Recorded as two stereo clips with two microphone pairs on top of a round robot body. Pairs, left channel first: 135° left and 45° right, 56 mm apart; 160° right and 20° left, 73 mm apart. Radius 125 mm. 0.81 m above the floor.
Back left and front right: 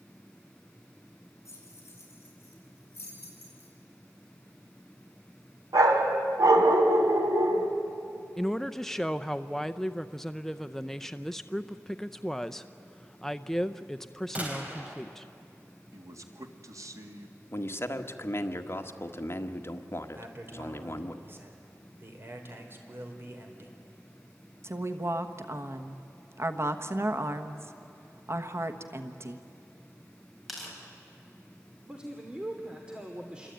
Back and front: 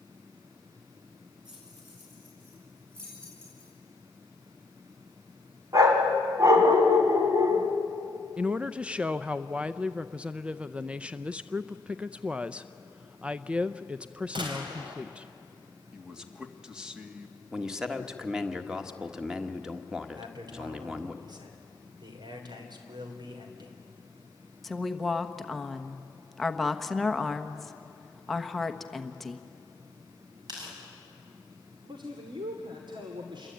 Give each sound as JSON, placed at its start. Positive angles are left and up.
{"t": 1.4, "sound": "keys jangling", "azimuth_deg": 95, "distance_m": 7.5}
{"t": 5.7, "sound": "a dog barking", "azimuth_deg": -35, "distance_m": 2.0}
{"t": 8.4, "sound": "a woman speaking", "azimuth_deg": 60, "distance_m": 0.7}
{"t": 14.3, "sound": "a gunshot", "azimuth_deg": 15, "distance_m": 3.5}
{"t": 15.9, "sound": "a man speaking", "azimuth_deg": -60, "distance_m": 2.0}
{"t": 17.5, "sound": "a man speaking", "azimuth_deg": 95, "distance_m": 1.7}
{"t": 20.1, "sound": "a man speaking", "azimuth_deg": 0, "distance_m": 3.5}
{"t": 24.6, "sound": "a woman speaking", "azimuth_deg": -70, "distance_m": 1.3}
{"t": 30.5, "sound": "tearing paper", "azimuth_deg": 45, "distance_m": 6.5}
{"t": 31.8, "sound": "a man speaking", "azimuth_deg": 25, "distance_m": 2.0}